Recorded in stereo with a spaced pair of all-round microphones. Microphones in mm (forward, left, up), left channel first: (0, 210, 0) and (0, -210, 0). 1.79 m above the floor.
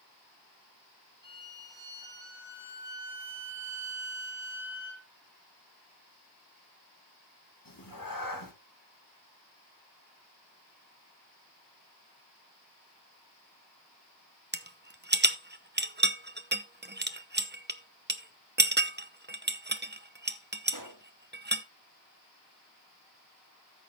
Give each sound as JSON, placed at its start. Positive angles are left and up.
{"t": 1.2, "sound": "a violin", "side_deg": 75, "distance_m": 6.0}
{"t": 7.7, "sound": "a cat meowing", "side_deg": 50, "distance_m": 2.0}
{"t": 14.5, "sound": "a rattle", "side_deg": -25, "distance_m": 0.8}
{"t": 20.7, "sound": "a gunshot", "side_deg": -50, "distance_m": 2.0}